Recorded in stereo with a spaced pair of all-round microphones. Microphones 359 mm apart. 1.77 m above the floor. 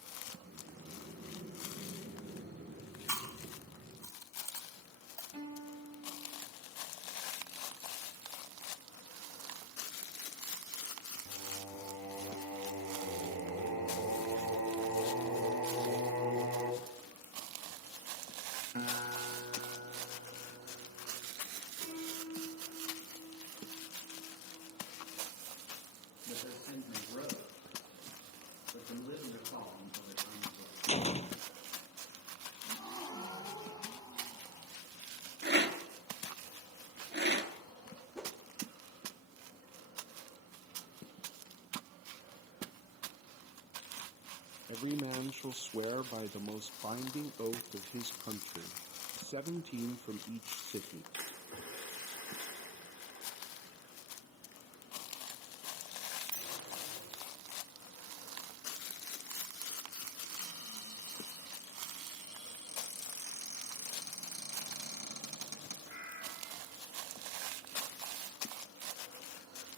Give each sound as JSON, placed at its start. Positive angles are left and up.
{"t": 0.4, "sound": "a sliding door", "side_deg": -30, "distance_m": 1.6}
{"t": 3.1, "sound": "chewing", "side_deg": 10, "distance_m": 3.5}
{"t": 5.3, "sound": "a guitar", "side_deg": -15, "distance_m": 9.0}
{"t": 11.2, "sound": "singing", "side_deg": -70, "distance_m": 3.0}
{"t": 18.8, "sound": "a guitar", "side_deg": -25, "distance_m": 2.5}
{"t": 21.8, "sound": "a piano", "side_deg": 50, "distance_m": 5.5}
{"t": 26.3, "sound": "a man speaking", "side_deg": 40, "distance_m": 3.5}
{"t": 30.9, "sound": "a door slam", "side_deg": 20, "distance_m": 0.6}
{"t": 32.6, "sound": "a gasp", "side_deg": 10, "distance_m": 2.5}
{"t": 35.4, "sound": "a rattle", "side_deg": -30, "distance_m": 1.6}
{"t": 38.1, "sound": "a whoosh", "side_deg": 0, "distance_m": 1.9}
{"t": 44.7, "sound": "a man speaking", "side_deg": -15, "distance_m": 0.7}
{"t": 51.1, "sound": "a splash", "side_deg": 35, "distance_m": 2.0}
{"t": 56.3, "sound": "a sliding door", "side_deg": 70, "distance_m": 10.0}
{"t": 60.4, "sound": "a cupboard door", "side_deg": -65, "distance_m": 6.5}
{"t": 65.9, "sound": "a cat meowing", "side_deg": -35, "distance_m": 3.0}